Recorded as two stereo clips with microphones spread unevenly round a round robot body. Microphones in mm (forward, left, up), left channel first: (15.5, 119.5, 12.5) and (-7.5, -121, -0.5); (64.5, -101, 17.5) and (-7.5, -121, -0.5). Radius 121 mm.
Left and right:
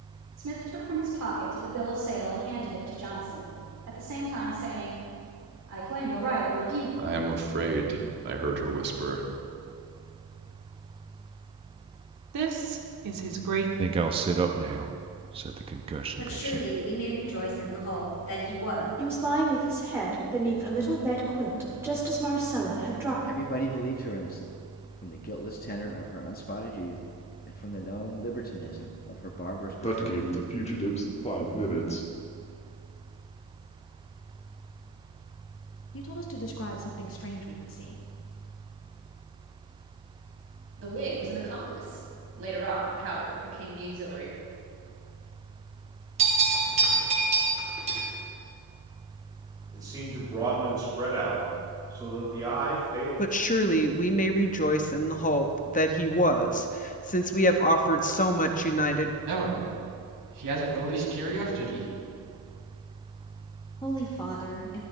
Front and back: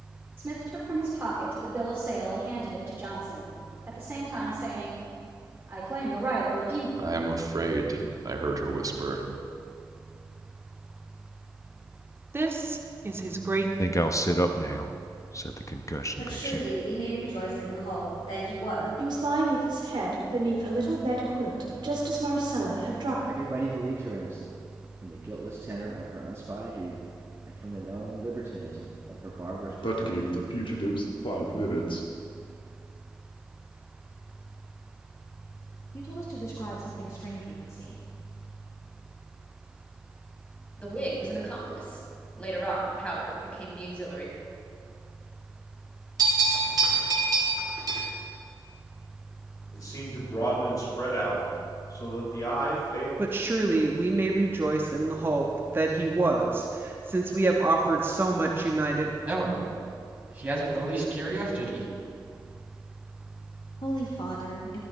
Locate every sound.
0.4 s a woman speaking: 105° right, 3 m
7.0 s a man speaking: 140° right, 1.5 m
12.3 s a woman speaking: 110° right, 1.7 m
13.8 s a man speaking: 35° right, 0.6 m
16.2 s a woman speaking: 55° left, 5 m
19.0 s a woman speaking: 175° right, 2.0 m
23.2 s a man speaking: 140° left, 0.8 m
29.8 s a man speaking: 20° left, 1.7 m
35.9 s a woman speaking: 80° left, 1.1 m
40.8 s a woman speaking: 60° right, 4.5 m
46.2 s a bell: 160° right, 3 m
49.7 s a man speaking: 20° right, 4 m
53.2 s a woman speaking: 140° left, 0.8 m
59.2 s a man speaking: 95° right, 4.5 m
63.8 s a woman speaking: 15° left, 1.1 m